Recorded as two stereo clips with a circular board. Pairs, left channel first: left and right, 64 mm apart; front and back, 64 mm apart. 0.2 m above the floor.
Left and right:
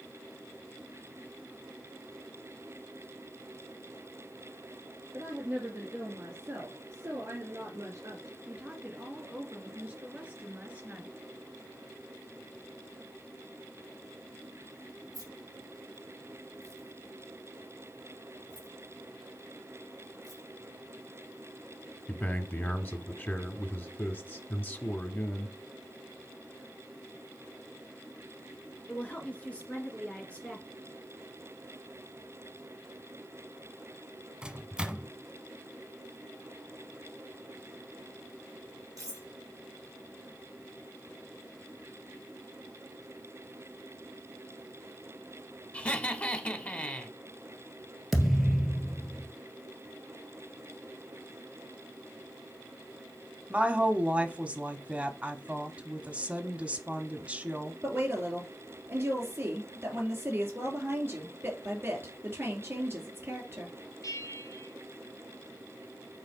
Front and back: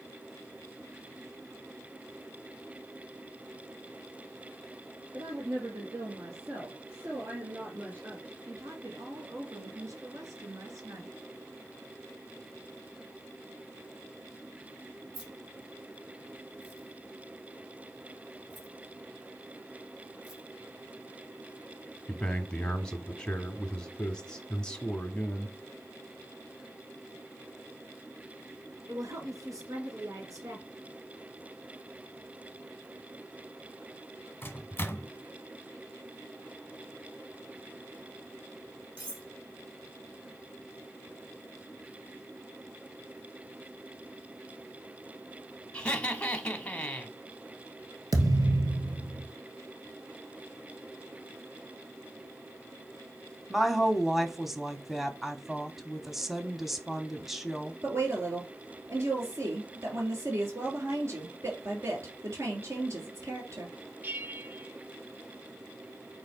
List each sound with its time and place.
5.1 s a woman speaking: 160° right, 3 m; by 8.4 s 125° right, 2.5 m
8.5 s a woman speaking: 155° right, 2.5 m
15.1 s keys jangling: 115° right, 5.5 m
22.1 s a man speaking: 65° left, 1.2 m
28.9 s a woman speaking: 160° left, 3 m
34.4 s a microwave: 20° right, 1.2 m
39.0 s cutlery clinking: 120° right, 5.5 m
45.7 s laughter: 55° left, 1.4 m
48.1 s a thud: 175° right, 1.4 m
53.5 s a woman speaking: 105° right, 1.0 m
57.8 s a woman speaking: 140° right, 3 m
64.0 s a bell: 120° left, 1.4 m